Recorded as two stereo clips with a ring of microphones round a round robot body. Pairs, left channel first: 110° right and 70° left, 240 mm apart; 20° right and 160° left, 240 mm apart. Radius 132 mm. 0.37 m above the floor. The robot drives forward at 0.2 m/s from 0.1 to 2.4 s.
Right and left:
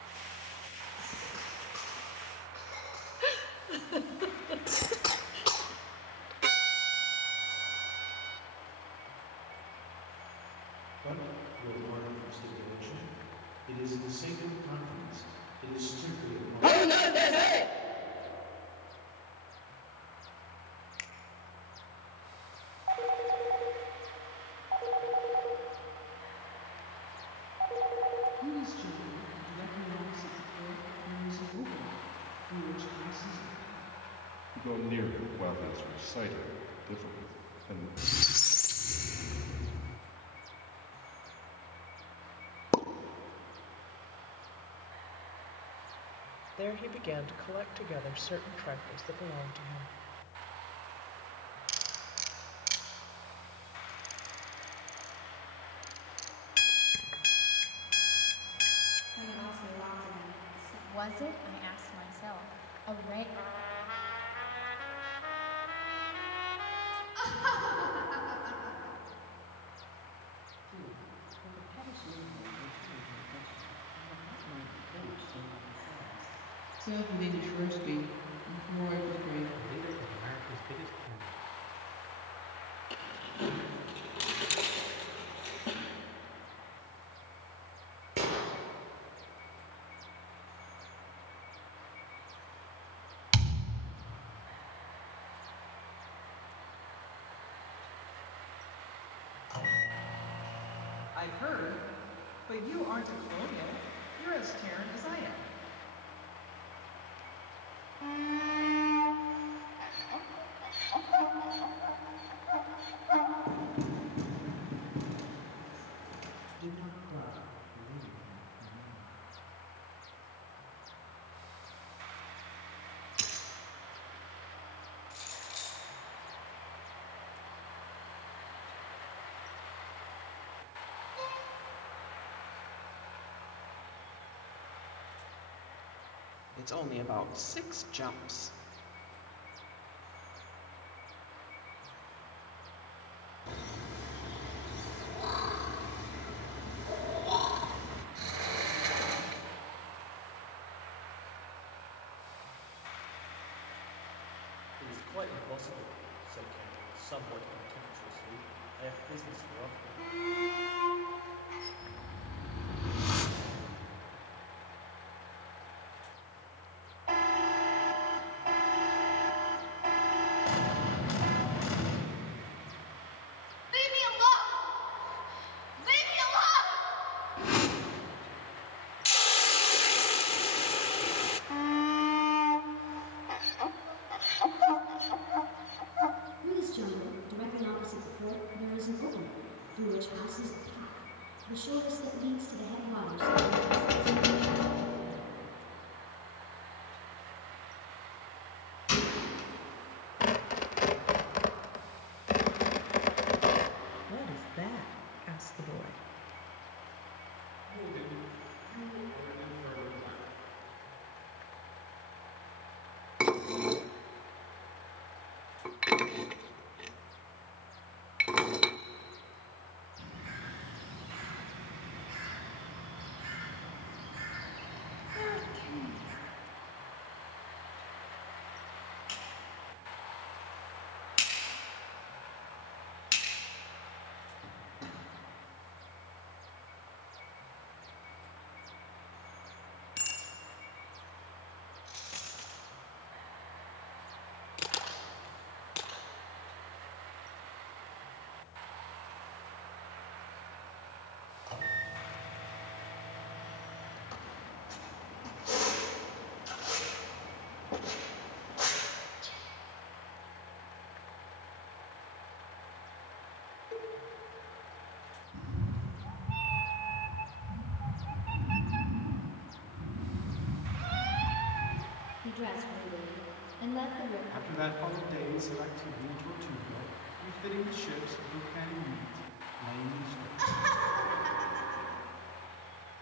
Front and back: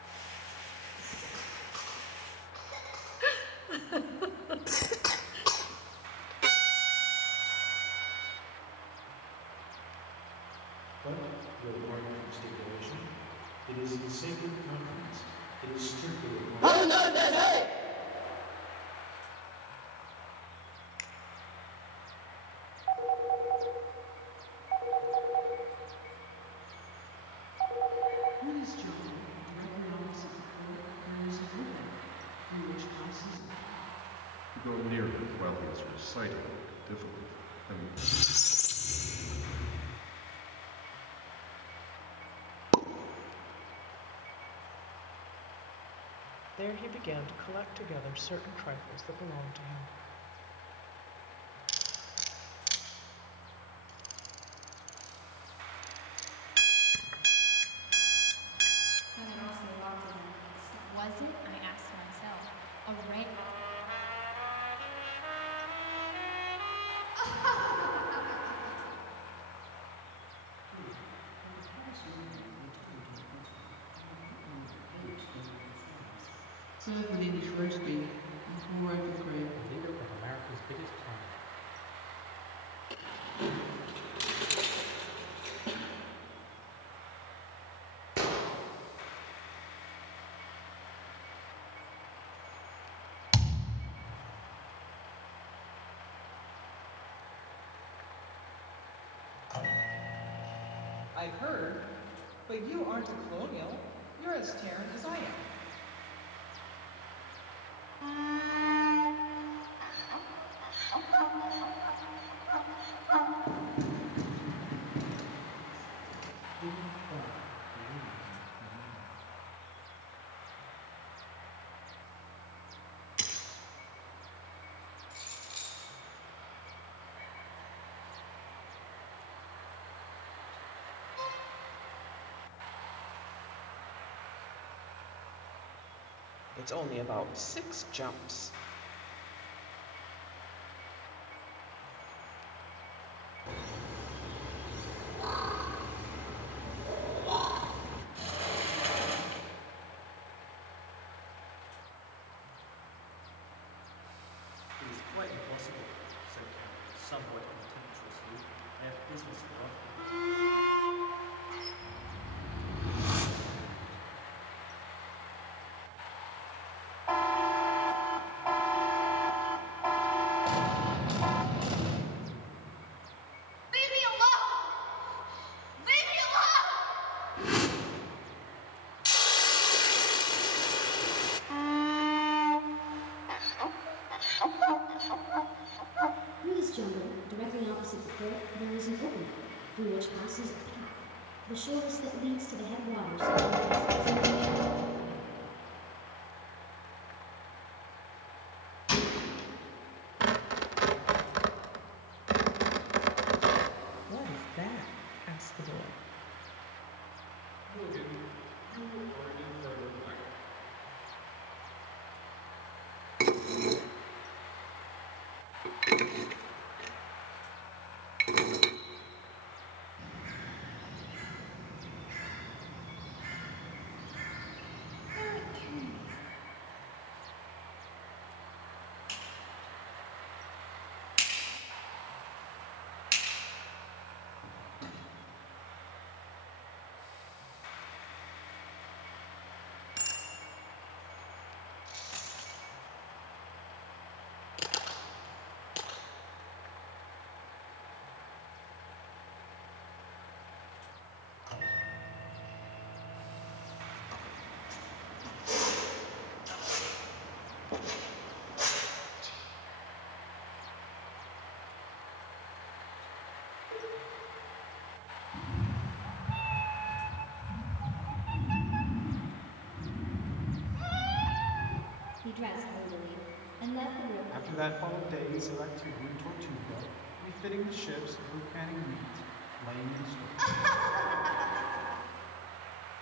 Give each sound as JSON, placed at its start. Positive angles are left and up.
{"t": 1.0, "sound": "a cough", "azimuth_deg": 145, "distance_m": 5.0}
{"t": 3.2, "sound": "a giggle", "azimuth_deg": -95, "distance_m": 1.6}
{"t": 4.7, "sound": "a cough", "azimuth_deg": -75, "distance_m": 0.8}
{"t": 6.4, "sound": "a violin", "azimuth_deg": 115, "distance_m": 0.6}
{"t": 11.0, "sound": "a man speaking", "azimuth_deg": 125, "distance_m": 9.5}
{"t": 16.6, "sound": "a shout", "azimuth_deg": -135, "distance_m": 1.1}
{"t": 21.0, "sound": "a finger snap", "azimuth_deg": -95, "distance_m": 1.5}
{"t": 22.9, "sound": "a phone ringing", "azimuth_deg": 125, "distance_m": 2.0}
{"t": 28.4, "sound": "a woman speaking", "azimuth_deg": 175, "distance_m": 4.5}
{"t": 34.5, "sound": "a man speaking", "azimuth_deg": -170, "distance_m": 3.0}
{"t": 38.0, "sound": "a squeak", "azimuth_deg": -75, "distance_m": 0.6}
{"t": 42.7, "sound": "a pop", "azimuth_deg": 170, "distance_m": 0.6}
{"t": 46.6, "sound": "a woman speaking", "azimuth_deg": -70, "distance_m": 1.1}
{"t": 51.7, "sound": "cutlery clinking", "azimuth_deg": 120, "distance_m": 1.7}
{"t": 56.6, "sound": "an alarm clock", "azimuth_deg": -165, "distance_m": 0.9}
{"t": 59.1, "sound": "a woman speaking", "azimuth_deg": 165, "distance_m": 8.5}
{"t": 60.9, "sound": "a woman speaking", "azimuth_deg": 170, "distance_m": 2.5}
{"t": 63.4, "sound": "a trumpet", "azimuth_deg": -140, "distance_m": 2.0}
{"t": 67.2, "sound": "laughter", "azimuth_deg": 160, "distance_m": 5.5}
{"t": 70.7, "sound": "a woman speaking", "azimuth_deg": 150, "distance_m": 2.5}
{"t": 76.8, "sound": "a woman speaking", "azimuth_deg": -165, "distance_m": 3.0}
{"t": 79.6, "sound": "a man speaking", "azimuth_deg": 90, "distance_m": 1.5}
{"t": 82.9, "sound": "keys jangling", "azimuth_deg": -140, "distance_m": 9.5}
{"t": 88.2, "sound": "an explosion", "azimuth_deg": 130, "distance_m": 5.0}
{"t": 93.3, "sound": "a thud", "azimuth_deg": 80, "distance_m": 0.9}
{"t": 99.5, "sound": "a microwave", "azimuth_deg": -95, "distance_m": 2.5}
{"t": 101.2, "sound": "a woman speaking", "azimuth_deg": -135, "distance_m": 2.5}
{"t": 108.0, "sound": "a shout", "azimuth_deg": -170, "distance_m": 3.0}
{"t": 113.5, "sound": "knocking", "azimuth_deg": 135, "distance_m": 4.5}
{"t": 116.5, "sound": "a man speaking", "azimuth_deg": 100, "distance_m": 9.0}
{"t": 123.2, "sound": "a dropped coin", "azimuth_deg": 100, "distance_m": 2.5}
{"t": 125.1, "sound": "keys jangling", "azimuth_deg": -130, "distance_m": 5.0}
{"t": 131.2, "sound": "a violin", "azimuth_deg": 135, "distance_m": 6.0}
{"t": 136.6, "sound": "a woman speaking", "azimuth_deg": -110, "distance_m": 1.6}
{"t": 143.5, "sound": "laughter", "azimuth_deg": -120, "distance_m": 1.8}
{"t": 148.2, "sound": "a sliding door", "azimuth_deg": 90, "distance_m": 2.5}
{"t": 154.8, "sound": "a man speaking", "azimuth_deg": 135, "distance_m": 3.0}
{"t": 160.0, "sound": "a shout", "azimuth_deg": -165, "distance_m": 3.0}
{"t": 161.8, "sound": "a whoosh", "azimuth_deg": -120, "distance_m": 3.0}
{"t": 167.1, "sound": "a buzzer", "azimuth_deg": 80, "distance_m": 1.5}
{"t": 170.4, "sound": "an explosion", "azimuth_deg": -135, "distance_m": 2.5}
{"t": 173.7, "sound": "a shout", "azimuth_deg": -150, "distance_m": 4.5}
{"t": 177.4, "sound": "a whoosh", "azimuth_deg": -110, "distance_m": 1.3}
{"t": 179.1, "sound": "a hiss", "azimuth_deg": -75, "distance_m": 0.8}
{"t": 181.5, "sound": "a shout", "azimuth_deg": -105, "distance_m": 1.3}
{"t": 186.4, "sound": "a woman speaking", "azimuth_deg": 95, "distance_m": 6.5}
{"t": 193.2, "sound": "knocking", "azimuth_deg": -125, "distance_m": 1.3}
{"t": 198.9, "sound": "a gunshot", "azimuth_deg": -90, "distance_m": 4.0}
{"t": 200.2, "sound": "tearing paper", "azimuth_deg": -165, "distance_m": 0.8}
{"t": 204.1, "sound": "a woman speaking", "azimuth_deg": -65, "distance_m": 2.0}
{"t": 207.7, "sound": "a man speaking", "azimuth_deg": 125, "distance_m": 7.5}
{"t": 213.2, "sound": "dishes clattering", "azimuth_deg": 150, "distance_m": 0.6}
{"t": 220.0, "sound": "a bird", "azimuth_deg": 100, "distance_m": 7.0}
{"t": 225.2, "sound": "a child speaking", "azimuth_deg": -145, "distance_m": 1.3}
{"t": 229.1, "sound": "a clap", "azimuth_deg": -150, "distance_m": 5.0}
{"t": 234.4, "sound": "a drawer", "azimuth_deg": 145, "distance_m": 7.0}
{"t": 240.0, "sound": "a bicycle bell", "azimuth_deg": -160, "distance_m": 3.5}
{"t": 241.8, "sound": "a dropped coin", "azimuth_deg": 180, "distance_m": 6.5}
{"t": 244.6, "sound": "a crack", "azimuth_deg": -85, "distance_m": 5.0}
{"t": 251.5, "sound": "a microwave", "azimuth_deg": 135, "distance_m": 2.0}
{"t": 254.1, "sound": "a squeak", "azimuth_deg": -140, "distance_m": 6.0}
{"t": 259.2, "sound": "whispering", "azimuth_deg": -150, "distance_m": 6.5}
{"t": 263.7, "sound": "a cowbell", "azimuth_deg": -145, "distance_m": 3.0}
{"t": 265.3, "sound": "a cat meowing", "azimuth_deg": 70, "distance_m": 1.0}
{"t": 272.2, "sound": "a woman speaking", "azimuth_deg": -145, "distance_m": 9.0}
{"t": 274.3, "sound": "a man speaking", "azimuth_deg": -115, "distance_m": 3.5}
{"t": 280.4, "sound": "laughter", "azimuth_deg": 105, "distance_m": 3.5}